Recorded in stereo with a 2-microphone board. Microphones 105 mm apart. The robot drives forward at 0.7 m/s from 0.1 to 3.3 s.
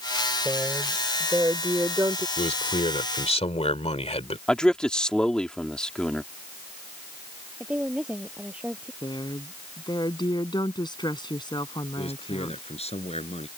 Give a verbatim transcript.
Bad, bad deal, don't it? It was clear that from somewhere money had been... I drifted slowly from the schooner. If they were missing on a short... Bad, bad dear, don't distress yourself on my account. It was clear that from somewhere money...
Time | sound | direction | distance
0.5 | a woman speaking | 25° right (ahead or behind) | ?
2.4 | a man speaking | 85° left | ?
4.5 | a man speaking | 10° left (ahead or behind) | ?
7.6 | a woman speaking | 10° right (ahead or behind) | ?
9.0 | a woman speaking | 45° left (ahead or behind) | ?
12.0 | a man speaking | 75° left (ahead or behind) | ?